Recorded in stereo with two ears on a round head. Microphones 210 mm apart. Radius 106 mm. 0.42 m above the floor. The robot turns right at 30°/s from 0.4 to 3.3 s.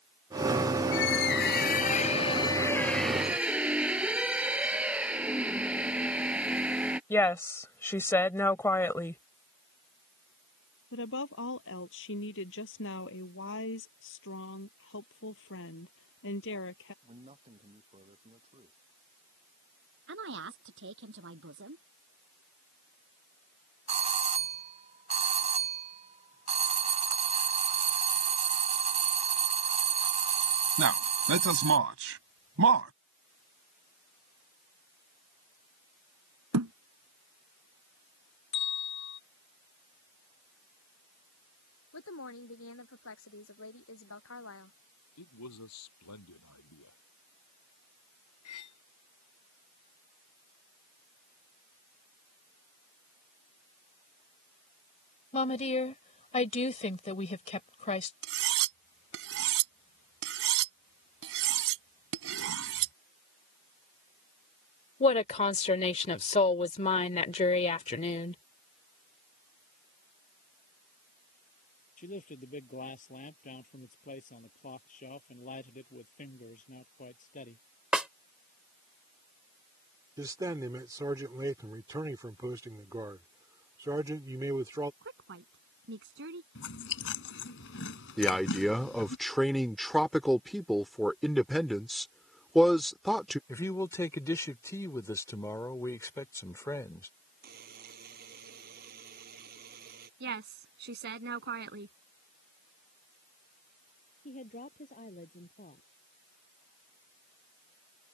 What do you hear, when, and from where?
0.9 s a squeak: 115° left; by 7.0 s 175° right
7.1 s a woman speaking: 10° left (ahead or behind)
10.9 s a woman speaking: 55° left (ahead or behind)
17.0 s a man speaking: 25° right (ahead or behind)
20.1 s a woman speaking: 55° right (ahead or behind)
23.9 s a doorbell: 30° right (ahead or behind)
30.8 s a man speaking: 60° right (ahead or behind)
36.5 s a thud: 85° right
38.5 s a bell: 50° left (ahead or behind)
41.9 s a woman speaking: 60° left (ahead or behind)
45.2 s a man speaking: 85° left
48.5 s cutlery clinking: 80° left
55.3 s a woman speaking: 30° left (ahead or behind)
58.2 s cutlery clinking: 65° right (ahead or behind)
65.0 s a woman speaking: 30° left (ahead or behind)
72.0 s a man speaking: 35° left (ahead or behind)
77.9 s a snare drum: 5° right (ahead or behind)
80.2 s a man speaking: 15° right (ahead or behind)
85.0 s a woman speaking: 55° right (ahead or behind)
86.5 s chewing: 55° left (ahead or behind)
88.2 s a man speaking: centre (ahead or behind)
93.5 s a man speaking: 15° left (ahead or behind)
97.4 s a buzzer: 45° right (ahead or behind)
100.2 s a woman speaking: 45° right (ahead or behind)
104.2 s a woman speaking: 35° left (ahead or behind)